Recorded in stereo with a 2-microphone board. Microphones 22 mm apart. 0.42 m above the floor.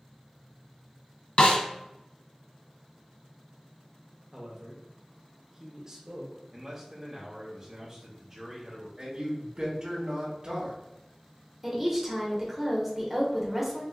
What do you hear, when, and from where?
1.4 s a snare drum: 60° left (ahead or behind), 0.6 m
4.3 s a man speaking: 25° right (ahead or behind), 0.8 m
6.5 s a man speaking: 15° right (ahead or behind), 0.8 m
9.0 s a man speaking: 30° right (ahead or behind), 1.0 m
11.6 s a woman speaking: 10° right (ahead or behind), 1.0 m